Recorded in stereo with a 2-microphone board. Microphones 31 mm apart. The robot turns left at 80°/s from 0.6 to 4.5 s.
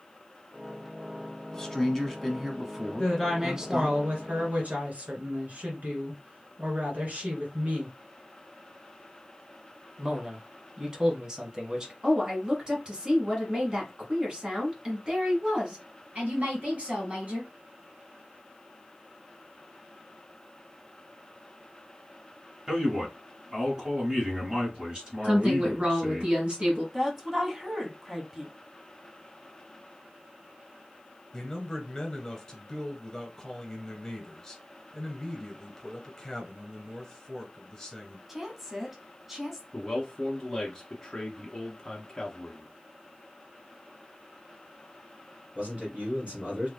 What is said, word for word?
Stranger's been here before. Good, I may quarrel with her, which I certainly should do. Or rather, she with me. Mona, you told me something which... Oh, I looked up to see what had made that queer sound, and there he was. And you may think so, Major. Tell you what, I'll call a meeting at my place tomorrow. Something went wrong with the unstable... That's what I heard, cried Pete. They numbered men enough to build without calling in their neighbors, and immediately put up a cabin on the north fork of the Seine. Chance it. Chance... The well-formed legs betrayed the old-time cavalry. Wasn't it you and some others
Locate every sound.
1.5 s a man speaking: 25° left (ahead or behind), 1.1 m; by 4.0 s 20° right (ahead or behind), 1.1 m
3.0 s a woman speaking: 25° left, 1.8 m; by 7.9 s 95° right, 1.8 m
10.0 s a man speaking: 25° right (ahead or behind), 1.1 m
12.0 s a woman speaking: 25° right (ahead or behind), 1.6 m
16.1 s a woman speaking: 45° right (ahead or behind), 2.5 m
22.7 s a man speaking: 25° right (ahead or behind), 2.5 m
25.2 s a woman speaking: 35° right (ahead or behind), 1.6 m
26.9 s a woman speaking: 15° right (ahead or behind), 1.2 m
31.3 s a man speaking: 5° left (ahead or behind), 1.5 m
38.3 s a woman speaking: 10° right (ahead or behind), 1.1 m
39.7 s a man speaking: 10° left (ahead or behind), 1.1 m
45.5 s a man speaking: 45° right (ahead or behind), 2.5 m